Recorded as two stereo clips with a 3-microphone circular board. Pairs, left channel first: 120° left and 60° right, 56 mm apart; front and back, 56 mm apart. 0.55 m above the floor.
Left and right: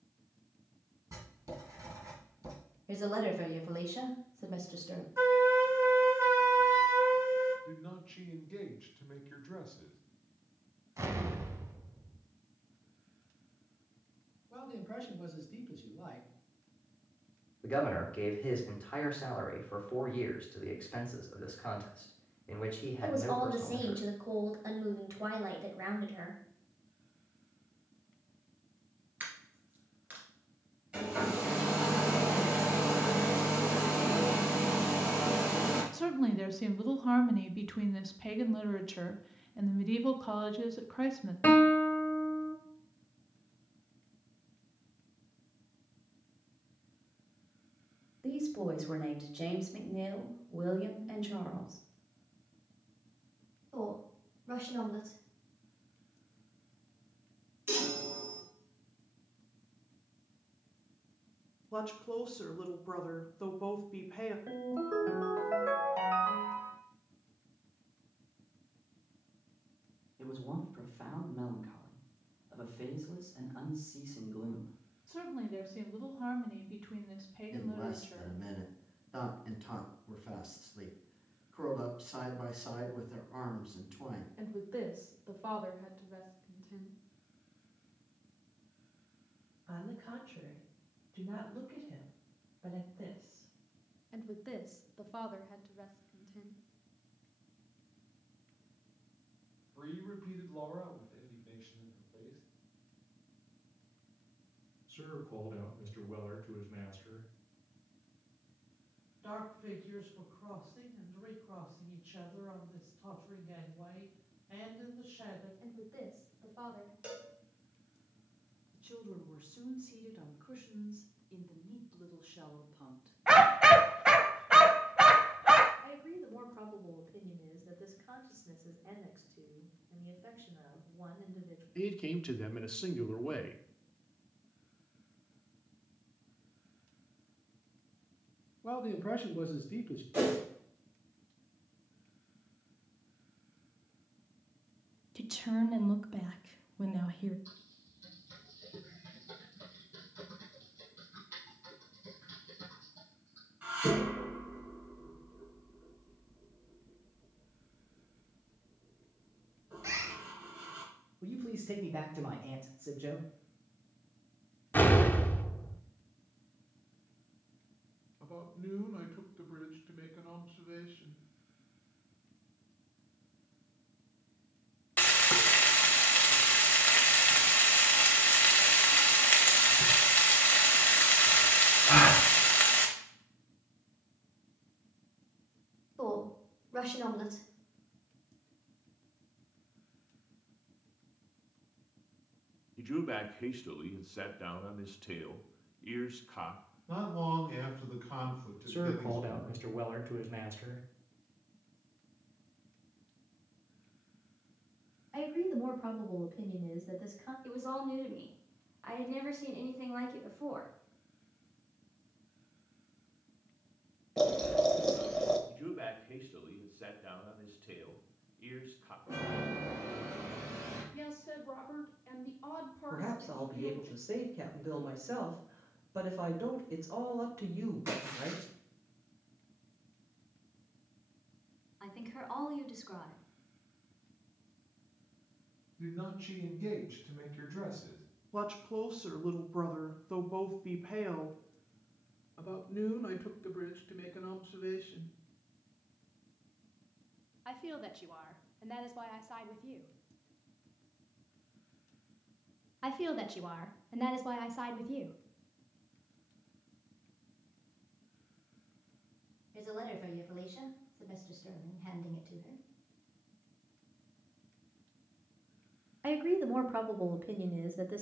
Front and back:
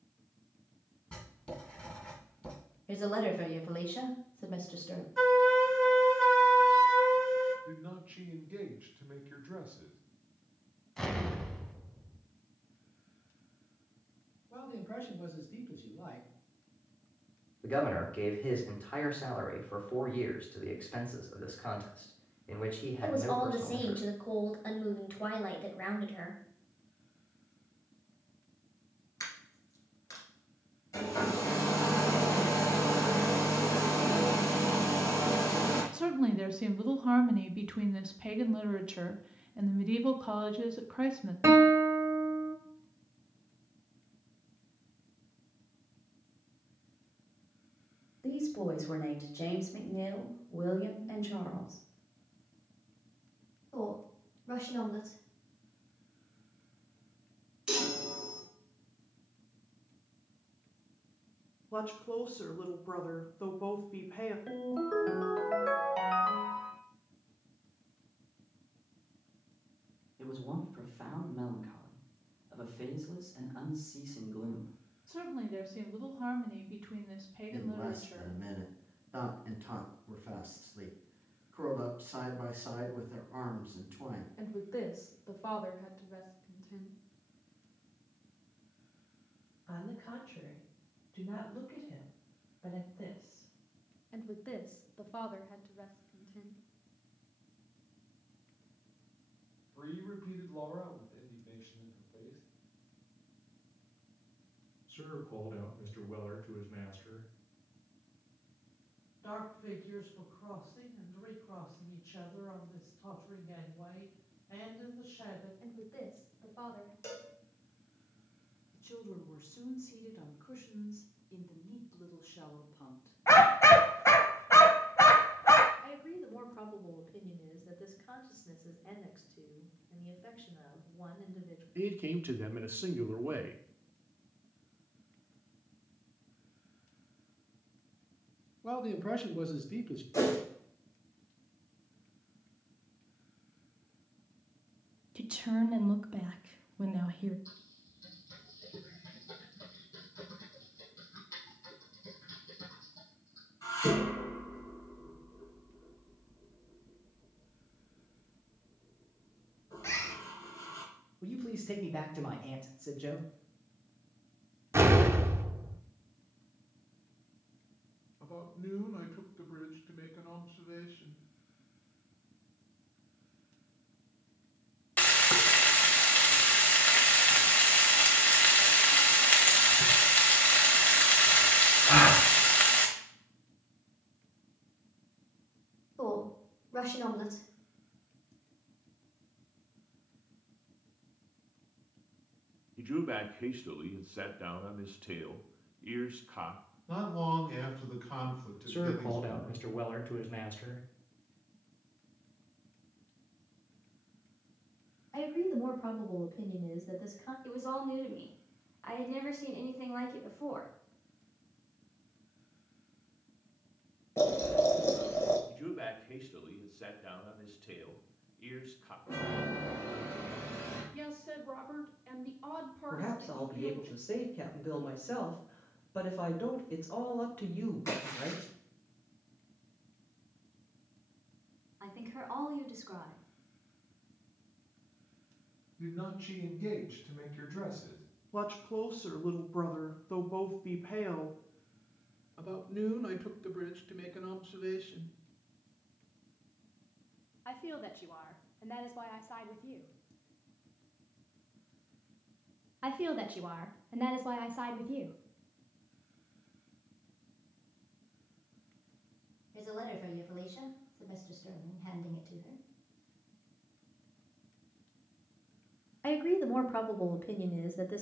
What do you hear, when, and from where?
1.1 s writing: 70° right, 2.5 m
2.9 s a woman speaking: 60° right, 2.0 m
5.2 s a flute: 80° right, 2.5 m
7.7 s a man speaking: 175° right, 1.3 m
11.0 s an explosion: 80° right, 0.8 m
14.5 s a man speaking: 35° left, 2.5 m
17.6 s a man speaking: 55° left, 1.7 m
23.0 s a woman speaking: 60° right, 2 m
29.2 s a dropped coin: 5° right, 1.8 m
30.9 s a hair dryer: 5° left, 3.5 m
35.9 s a woman speaking: 150° right, 0.7 m
41.4 s a guitar: 175° left, 0.9 m
48.2 s a woman speaking: 20° left, 2 m
53.7 s a woman speaking: 25° right, 4 m
57.7 s a chime: 105° right, 1.7 m
61.7 s a woman speaking: 45° left, 1.0 m
64.5 s a ringtone: 85° right, 1.3 m
70.2 s a man speaking: 95° right, 1.7 m
75.1 s a woman speaking: 120° right, 1.5 m
77.5 s a man speaking: 135° right, 2 m
84.4 s a woman speaking: 10° right, 2 m
89.7 s a woman speaking: 40° right, 2.5 m
94.1 s a woman speaking: 35° left, 0.8 m
99.8 s a man speaking: 10° left, 2 m
104.9 s a man speaking: 30° right, 4 m
109.2 s a man speaking: 5° left, 2.5 m
115.6 s a woman speaking: 40° right, 2.5 m
117.0 s a cowbell: straight ahead, 1.3 m
118.7 s a woman speaking: straight ahead, 1.5 m
123.3 s a dog barking: 15° left, 0.5 m
125.8 s a woman speaking: 60° right, 1.6 m
131.8 s a man speaking: 170° right, 0.8 m
138.6 s a man speaking: 75° left, 0.8 m
140.1 s a whoosh: 5° right, 3 m
145.2 s a woman speaking: 135° right, 0.7 m
147.4 s typing on a keyboard: 25° right, 4 m
153.6 s dishes clattering: straight ahead, 4 m
159.8 s a bird: 35° right, 1.0 m
161.2 s a man speaking: 65° right, 1.1 m
164.7 s an explosion: 165° left, 0.7 m
168.2 s a man speaking: straight ahead, 1.8 m
175.0 s frying: 60° left, 1.0 m
181.9 s a gasp: 50° left, 1.1 m
186.0 s a woman speaking: 15° left, 1.7 m
192.8 s a man speaking: 150° right, 0.7 m
196.9 s a man speaking: 80° right, 2.5 m
198.7 s a man speaking: 50° right, 1.3 m
205.1 s a woman speaking: 10° right, 4 m
207.4 s a woman speaking: 30° right, 3 m
214.2 s boiling: 40° left, 1.1 m
215.5 s a man speaking: 75° right, 1.1 m
219.1 s a chime: 40° right, 3.5 m
220.9 s a woman speaking: 75° left, 1.6 m
222.9 s a woman speaking: 50° right, 2 m
227.9 s a splash: 25° right, 3 m
231.8 s a woman speaking: 155° right, 1.4 m
235.8 s a man speaking: 35° right, 3 m
238.3 s a woman speaking: 5° right, 0.7 m
242.4 s a man speaking: 80° left, 1.2 m
247.4 s a woman speaking: 10° left, 0.8 m
252.8 s a woman speaking: 145° right, 0.7 m
259.5 s a woman speaking: straight ahead, 4 m
266.0 s a woman speaking: 30° right, 0.9 m